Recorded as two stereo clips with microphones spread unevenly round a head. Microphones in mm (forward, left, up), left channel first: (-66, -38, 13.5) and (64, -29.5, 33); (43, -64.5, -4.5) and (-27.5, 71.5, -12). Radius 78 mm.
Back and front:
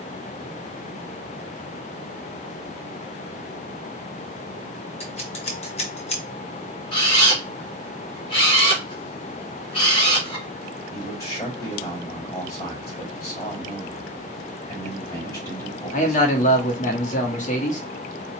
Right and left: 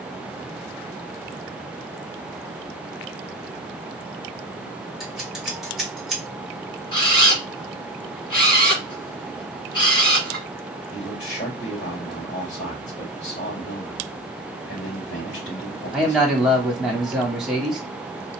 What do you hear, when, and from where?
5.0 s scissors: 155° right, 1.6 m
6.9 s a camera shutter: 125° right, 2.5 m
10.9 s a man speaking: 115° right, 3.5 m
15.9 s a man speaking: 155° right, 1.6 m